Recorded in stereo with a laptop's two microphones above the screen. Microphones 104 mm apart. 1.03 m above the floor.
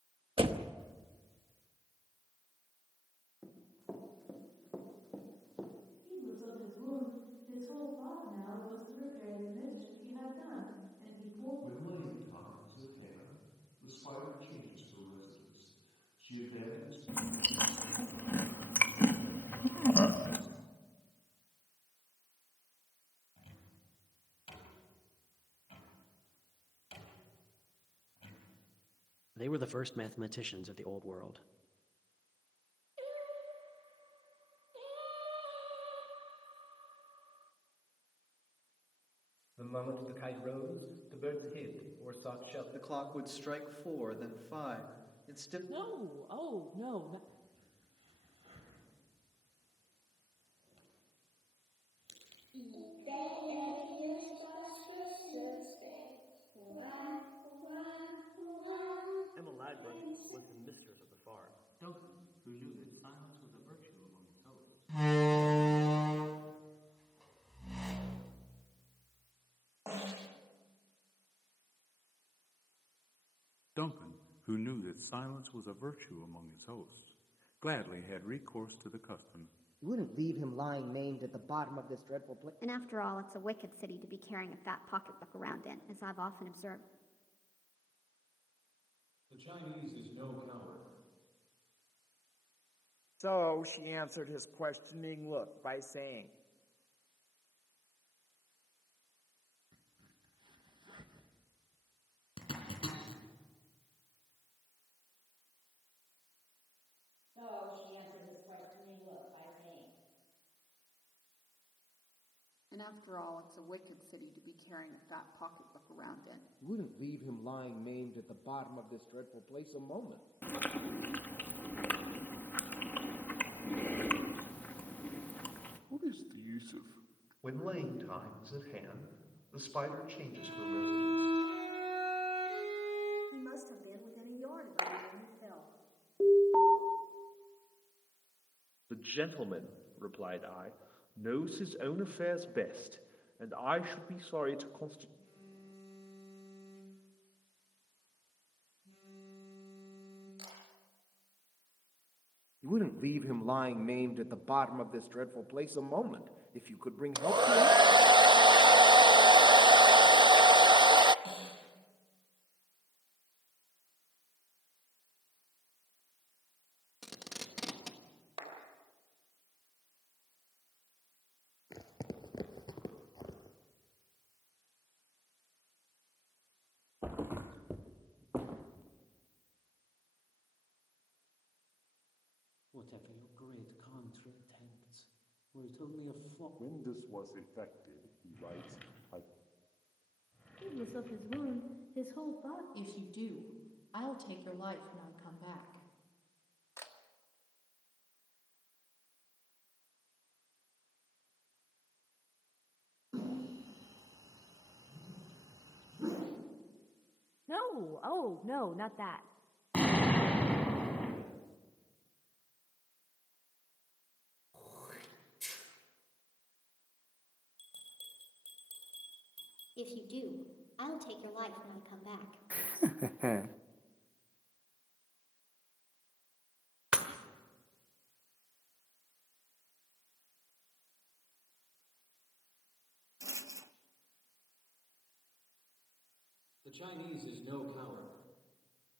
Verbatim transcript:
They were the first mathematicians of the old world. The moment the kite rose, the birds hid or sought shelter. The clock would strike four, then five. Instead. No! Oh, no. Not... Emma Ladbrokes was the mistress of the farm. Dosen, who knew that silence was a virtue among intelligence. Duncan, who knew that silence was a virtue among his hosts, gladly had recourse to the custom. You wouldn't leave him lying maimed at the bottom of this dreadful place. And after all, it's a wicked city to be carrying a fat pocketbook around in, as I've often observed. The Chinese is no coward. So she answered his questioning look by saying, And after all, it's a wicked city to be carrying a fat pocketbook around in. You wouldn't leave him lying maimed at the bottom of this dreadful place a moment. What is the use of... When laying time is at hand, the spider changes her residence. He must have been within a yard of the hill. The gentleman, replied I, knows his own affairs best, and I should be sorry to constitute. You wouldn't leave him lying maimed at the bottom of this dreadful place a moment, if you could bring help to him. Whatever your great country attempts, were it only a flop. When this was effected, he writes, I... Heedless of his wound, his whole body... If you do, I'll take your life when I come back. No! Oh, no, not that. If you do, I'll take your life when I come back. The Chinese is no coward.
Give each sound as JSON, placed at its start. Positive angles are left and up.
{"t": 0.4, "sound": "a door slam", "side_deg": -60, "distance_m": 1.1}
{"t": 3.4, "sound": "running footsteps", "side_deg": 0, "distance_m": 3.5}
{"t": 6.0, "sound": "a woman speaking", "side_deg": -20, "distance_m": 7.5}
{"t": 11.6, "sound": "a man speaking", "side_deg": 75, "distance_m": 7.0}
{"t": 17.1, "sound": "chewing", "side_deg": 20, "distance_m": 1.8}
{"t": 23.4, "sound": "a cupboard door", "side_deg": 80, "distance_m": 5.5}
{"t": 29.4, "sound": "a man speaking", "side_deg": 5, "distance_m": 0.6}
{"t": 33.0, "sound": "singing", "side_deg": -70, "distance_m": 1.2}
{"t": 39.6, "sound": "a man speaking", "side_deg": 15, "distance_m": 5.5}
{"t": 42.7, "sound": "a man speaking", "side_deg": -5, "distance_m": 2.0}
{"t": 45.7, "sound": "a woman speaking", "side_deg": -60, "distance_m": 0.9}
{"t": 47.3, "sound": "a crack", "side_deg": -80, "distance_m": 6.5}
{"t": 52.5, "sound": "singing", "side_deg": -65, "distance_m": 4.5}
{"t": 59.4, "sound": "a man speaking", "side_deg": -20, "distance_m": 3.0}
{"t": 61.8, "sound": "a man speaking", "side_deg": 20, "distance_m": 8.0}
{"t": 64.9, "sound": "a door slam", "side_deg": 5, "distance_m": 4.5}
{"t": 69.9, "sound": "a snare drum", "side_deg": -25, "distance_m": 9.0}
{"t": 73.8, "sound": "a man speaking", "side_deg": 25, "distance_m": 0.7}
{"t": 79.8, "sound": "a man speaking", "side_deg": -40, "distance_m": 0.8}
{"t": 82.6, "sound": "a woman speaking", "side_deg": 25, "distance_m": 1.4}
{"t": 89.3, "sound": "a man speaking", "side_deg": -65, "distance_m": 5.5}
{"t": 93.2, "sound": "a woman speaking", "side_deg": 25, "distance_m": 0.5}
{"t": 99.7, "sound": "a crack", "side_deg": -50, "distance_m": 1.3}
{"t": 102.4, "sound": "a zipper", "side_deg": 65, "distance_m": 3.0}
{"t": 107.3, "sound": "a woman speaking", "side_deg": -80, "distance_m": 8.5}
{"t": 112.7, "sound": "a woman speaking", "side_deg": 45, "distance_m": 1.9}
{"t": 116.6, "sound": "a man speaking", "side_deg": 60, "distance_m": 0.7}
{"t": 120.4, "sound": "chewing", "side_deg": 15, "distance_m": 0.9}
{"t": 125.9, "sound": "a man speaking", "side_deg": -45, "distance_m": 1.9}
{"t": 127.4, "sound": "a man speaking", "side_deg": -15, "distance_m": 5.5}
{"t": 130.3, "sound": "a violin", "side_deg": -85, "distance_m": 6.0}
{"t": 133.3, "sound": "a woman speaking", "side_deg": -30, "distance_m": 2.5}
{"t": 134.8, "sound": "a clap", "side_deg": -60, "distance_m": 3.5}
{"t": 136.2, "sound": "an alarm", "side_deg": -10, "distance_m": 3.0}
{"t": 138.9, "sound": "a man speaking", "side_deg": -15, "distance_m": 1.6}
{"t": 145.2, "sound": "a phone buzzing", "side_deg": 80, "distance_m": 8.5}
{"t": 150.4, "sound": "a camera shutter", "side_deg": -60, "distance_m": 6.0}
{"t": 152.6, "sound": "a man speaking", "side_deg": -20, "distance_m": 1.3}
{"t": 157.2, "sound": "a hair dryer", "side_deg": -45, "distance_m": 0.5}
{"t": 161.2, "sound": "a snare drum", "side_deg": 60, "distance_m": 3.5}
{"t": 167.0, "sound": "tape being pulled", "side_deg": 0, "distance_m": 1.4}
{"t": 168.4, "sound": "a clap", "side_deg": -65, "distance_m": 3.5}
{"t": 171.7, "sound": "footsteps", "side_deg": 40, "distance_m": 1.3}
{"t": 177.0, "sound": "a thud", "side_deg": -20, "distance_m": 2.5}
{"t": 182.7, "sound": "a woman speaking", "side_deg": 60, "distance_m": 1.7}
{"t": 186.6, "sound": "a man speaking", "side_deg": 35, "distance_m": 1.2}
{"t": 188.3, "sound": "a drawer", "side_deg": 15, "distance_m": 3.5}
{"t": 190.6, "sound": "a woman speaking", "side_deg": 20, "distance_m": 1.6}
{"t": 192.7, "sound": "a woman speaking", "side_deg": 55, "distance_m": 2.0}
{"t": 196.8, "sound": "a camera shutter", "side_deg": 25, "distance_m": 2.5}
{"t": 203.1, "sound": "a whoosh", "side_deg": -40, "distance_m": 4.5}
{"t": 207.5, "sound": "a woman speaking", "side_deg": 20, "distance_m": 0.5}
{"t": 209.7, "sound": "an explosion", "side_deg": 10, "distance_m": 2.0}
{"t": 214.5, "sound": "throat clearing", "side_deg": 0, "distance_m": 3.5}
{"t": 217.6, "sound": "a bell", "side_deg": 80, "distance_m": 4.5}
{"t": 219.8, "sound": "a woman speaking", "side_deg": 75, "distance_m": 2.5}
{"t": 222.5, "sound": "laughter", "side_deg": -15, "distance_m": 0.6}
{"t": 226.9, "sound": "breaking glass", "side_deg": -10, "distance_m": 1.4}
{"t": 233.2, "sound": "a rattle", "side_deg": -30, "distance_m": 0.5}
{"t": 236.7, "sound": "a man speaking", "side_deg": -65, "distance_m": 4.0}